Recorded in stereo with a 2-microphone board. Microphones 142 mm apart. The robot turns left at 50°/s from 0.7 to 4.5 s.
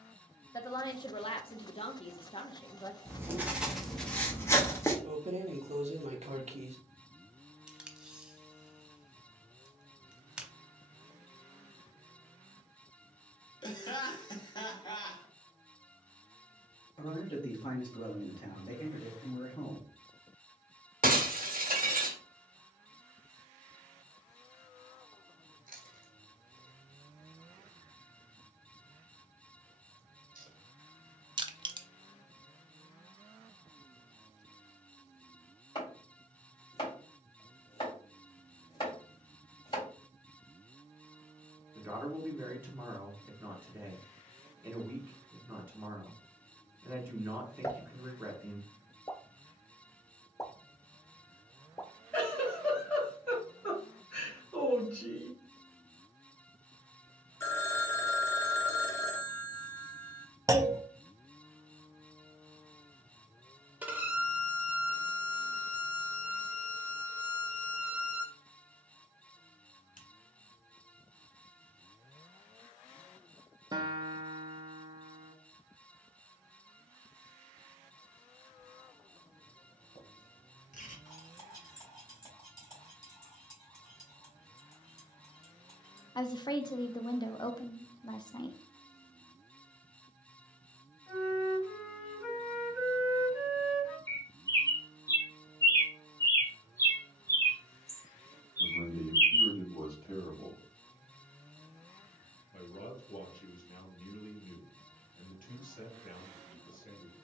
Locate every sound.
0.5 s a woman speaking: 145° left, 0.7 m; by 3.0 s 35° left, 0.7 m
3.0 s writing: 140° right, 0.9 m; by 5.0 s 145° left, 0.9 m
5.0 s keys jangling: 50° right (ahead or behind), 0.7 m
7.7 s tape being pulled: 5° right (ahead or behind), 0.7 m
13.6 s laughter: 30° left (ahead or behind), 1.2 m
17.0 s a man speaking: 30° left (ahead or behind), 1.3 m
21.0 s breaking glass: 80° right, 1.2 m
25.7 s chewing: 75° right (ahead or behind), 1.1 m
31.4 s crushing: 35° right (ahead or behind), 0.5 m
35.8 s chopping: 35° left (ahead or behind), 2.5 m
41.8 s a man speaking: 15° right (ahead or behind), 2.5 m
47.6 s a pop: 20° left (ahead or behind), 0.6 m
52.1 s a giggle: 10° left (ahead or behind), 2.0 m
57.4 s a phone ringing: 15° left (ahead or behind), 0.8 m
60.5 s a clunk: 20° right (ahead or behind), 0.6 m
63.8 s a violin: 15° right (ahead or behind), 0.8 m
70.0 s a finger snap: 70° left (ahead or behind), 1.1 m
73.7 s a guitar: 30° right (ahead or behind), 0.5 m
78.6 s writing: 65° left (ahead or behind), 1.4 m
81.0 s cutlery clinking: 25° left (ahead or behind), 2.5 m
86.2 s a woman speaking: 30° left (ahead or behind), 0.5 m
91.1 s a flute: 5° right (ahead or behind), 2.5 m
94.1 s a bird: 25° left (ahead or behind), 0.8 m
98.6 s a man speaking: 45° left (ahead or behind), 2.5 m
102.5 s a man speaking: 70° left (ahead or behind), 1.4 m